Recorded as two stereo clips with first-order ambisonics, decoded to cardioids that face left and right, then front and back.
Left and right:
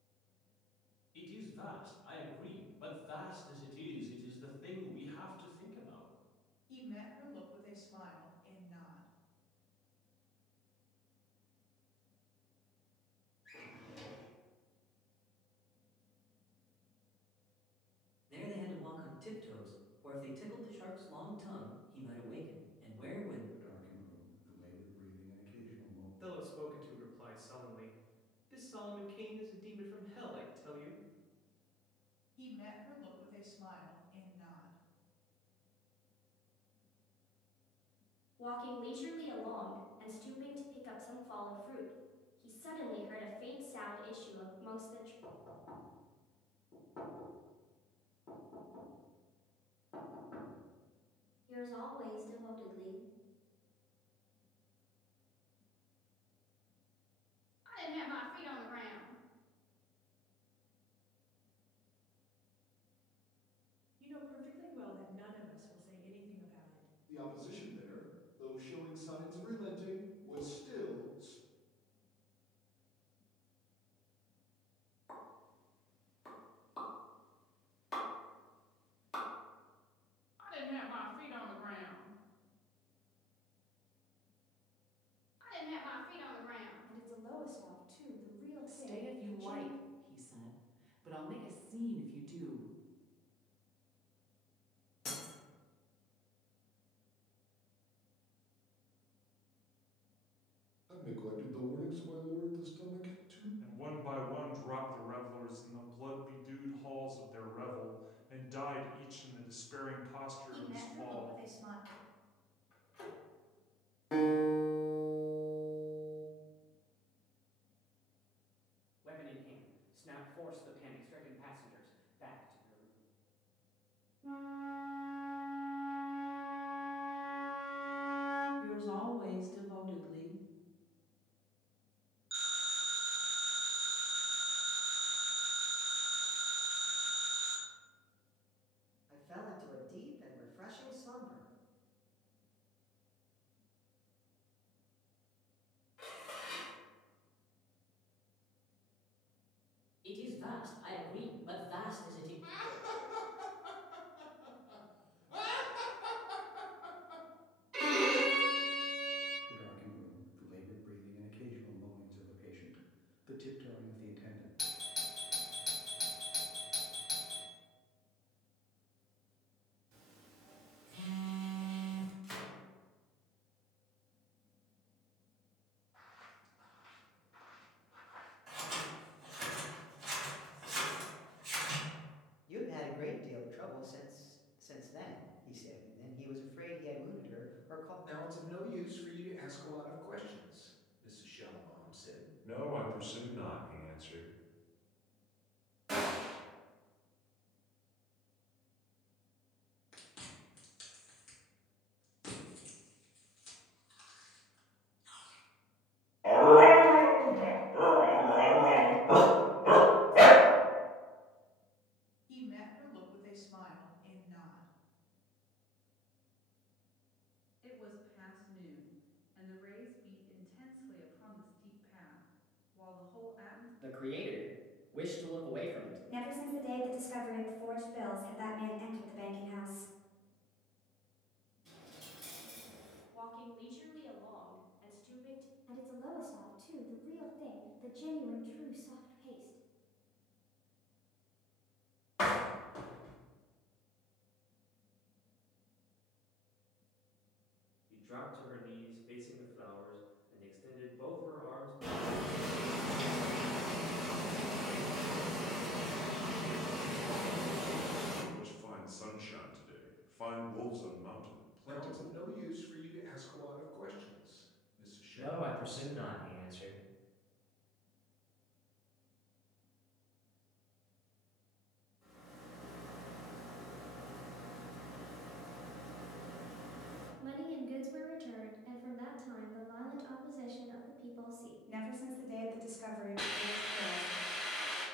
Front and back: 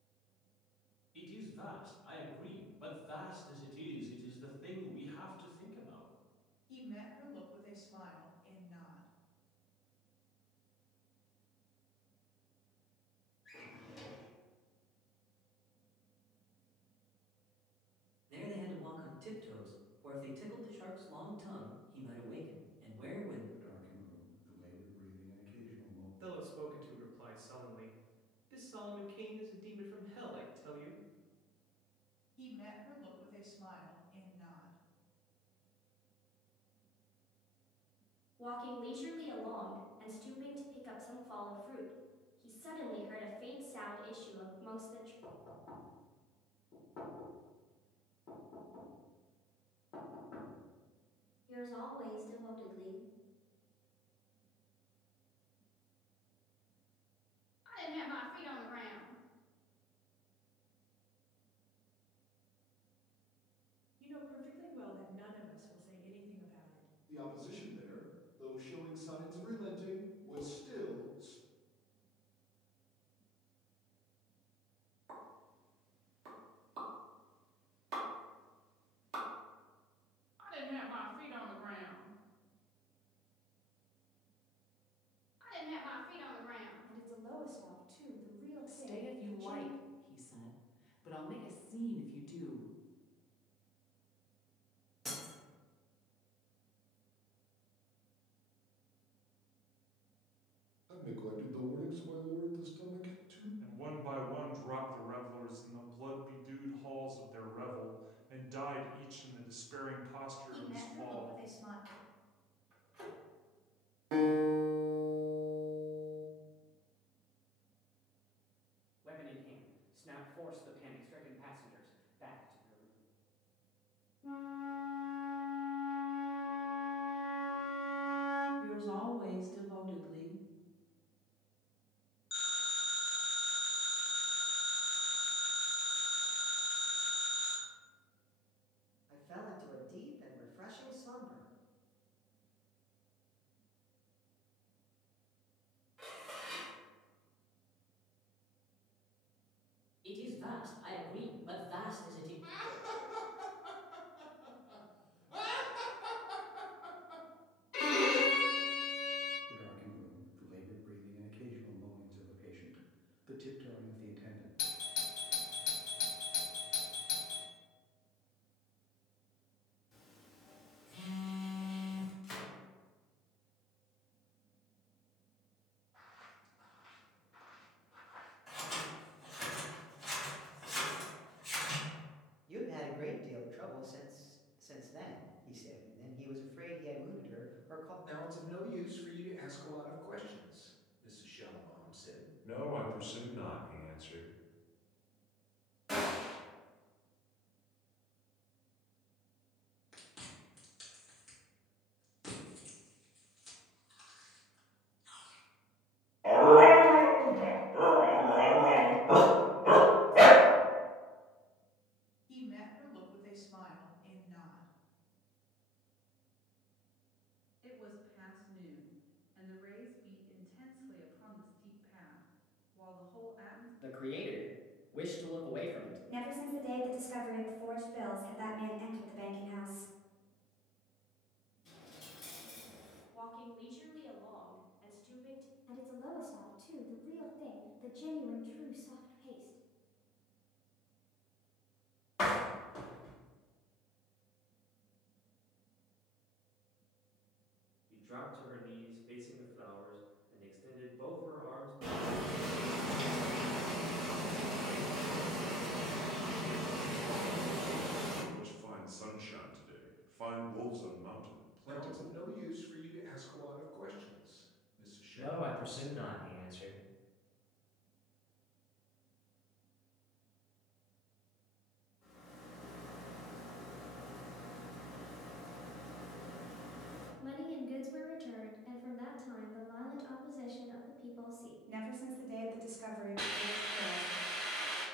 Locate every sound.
1.1 s a man speaking: 80° left, 1.5 m
6.7 s a woman speaking: 50° left, 1.2 m
13.4 s a drawer: 45° left, 0.7 m
18.3 s a man speaking: 155° left, 1.4 m
23.5 s a man speaking: 95° left, 0.8 m
26.2 s a man speaking: 175° left, 0.9 m
32.4 s a woman speaking: 90° left, 1.6 m
38.4 s a woman speaking: 105° left, 1.2 m
45.2 s knocking: 40° left, 1.0 m
51.5 s a woman speaking: 50° left, 1.4 m
57.6 s a woman speaking: 60° left, 1.2 m
64.0 s a woman speaking: 145° right, 0.6 m
67.1 s a man speaking: 90° left, 1.3 m
70.4 s dishes clattering: 40° left, 0.6 m
75.1 s a pop: 155° left, 0.8 m
80.4 s a woman speaking: 130° left, 0.6 m
85.4 s a woman speaking: 80° left, 1.3 m
86.9 s a woman speaking: 125° left, 0.9 m
88.7 s a woman speaking: 35° right, 0.6 m
95.0 s breaking glass: 100° left, 0.9 m
100.9 s a man speaking: 170° right, 0.8 m
103.6 s a man speaking: 150° left, 0.6 m
110.5 s a woman speaking: 95° right, 0.8 m
111.8 s a microwave: 120° left, 1.5 m
114.1 s a guitar: 160° left, 0.8 m
119.0 s a man speaking: 115° left, 1.2 m
124.2 s a flute: 20° right, 1.0 m
128.6 s a woman speaking: 90° left, 1.1 m
132.3 s a phone ringing: 10° right, 0.8 m
139.1 s a man speaking: 175° right, 1.1 m
146.0 s dishes clattering: 110° left, 0.7 m
150.0 s a man speaking: 110° left, 1.8 m
152.4 s laughter: 80° left, 1.2 m
157.7 s a violin: 30° right, 0.6 m
159.5 s a man speaking: 125° left, 1.2 m
164.6 s a doorbell: 5° left, 0.6 m
169.9 s a phone buzzing: 75° right, 0.7 m
172.2 s a gunshot: 20° left, 0.7 m
175.9 s footsteps: 150° left, 1.8 m; by 178.4 s 50° left, 1.8 m
178.5 s scissors: 95° right, 1.4 m
182.5 s a man speaking: 115° left, 0.6 m
188.0 s a man speaking: 115° left, 1.9 m
192.4 s a man speaking: 20° left, 0.8 m
195.9 s a gunshot: 110° right, 0.8 m
199.9 s chewing: 85° left, 1.3 m
206.2 s a dog barking: 100° left, 1.9 m
212.3 s a woman speaking: 70° left, 0.9 m
217.6 s a woman speaking: 150° left, 1.6 m
223.8 s a man speaking: 25° right, 0.7 m
226.1 s a woman speaking: 150° left, 1.6 m
231.7 s a dropped coin: straight ahead, 1.6 m
233.1 s a woman speaking: 85° left, 1.0 m
235.7 s a woman speaking: 35° left, 1.5 m
242.2 s a door slam: 55° left, 1.1 m
247.9 s a man speaking: 140° left, 1.1 m
251.8 s boiling: 170° right, 1.1 m
258.3 s a man speaking: 150° left, 0.7 m
261.6 s a man speaking: 130° left, 1.8 m
265.2 s a man speaking: 35° left, 1.4 m
272.0 s a rattle: 25° left, 1.3 m
277.2 s a woman speaking: 90° right, 0.8 m
281.7 s a woman speaking: 155° left, 0.9 m
283.2 s a hiss: 165° left, 1.7 m